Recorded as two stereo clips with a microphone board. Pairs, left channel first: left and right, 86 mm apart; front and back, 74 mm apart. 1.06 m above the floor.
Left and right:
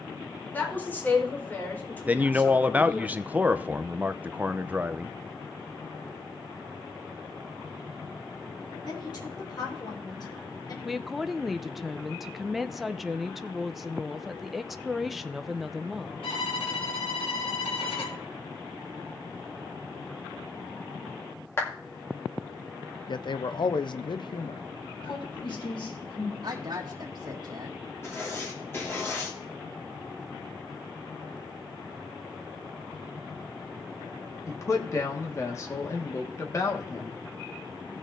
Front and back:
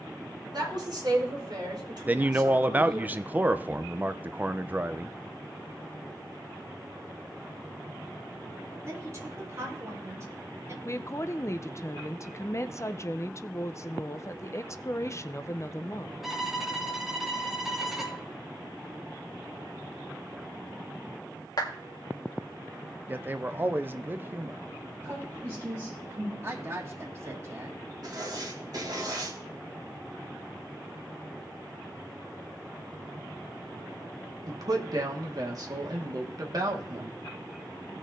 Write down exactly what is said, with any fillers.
That was the state of affairs between Then you know all about using chloroform, remarked the coroner dryly. Then he took her part one winter. We accordingly determined to commence our journey towards the north at the expiration of another month. Yet they were always in good humor. Oh, Easton's, I dodged them, said Ted. He put down the vessel and looked about him.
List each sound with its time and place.
0.5 s a woman speaking: 160° left, 4 m
2.1 s a man speaking: 140° right, 0.5 m
8.8 s a woman speaking: 130° left, 4 m
10.8 s a woman speaking: straight ahead, 0.6 m
16.2 s a violin: 95° left, 2.0 m
21.6 s a clap: 30° left, 2.5 m
23.1 s a man speaking: 120° left, 0.6 m
25.0 s a woman speaking: 120° left, 6.5 m
26.4 s a woman speaking: 125° right, 2 m
28.0 s writing: 150° left, 2.5 m
34.5 s a woman speaking: 145° left, 1.6 m